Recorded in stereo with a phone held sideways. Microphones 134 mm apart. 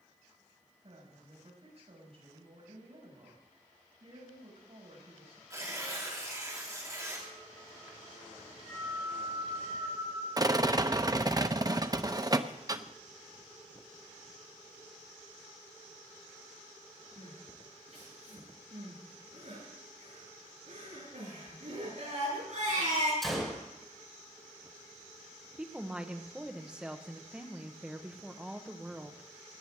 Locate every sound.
0.8 s a woman speaking: 50° right (ahead or behind), 6 m
5.5 s tearing paper: 25° right (ahead or behind), 3 m
8.7 s a flute: 65° left (ahead or behind), 6 m
10.4 s a rattle: 30° right (ahead or behind), 0.5 m
17.2 s crying: 65° right (ahead or behind), 8.5 m
23.2 s a gunshot: centre (ahead or behind), 3 m
25.6 s a woman speaking: 5° right (ahead or behind), 1.1 m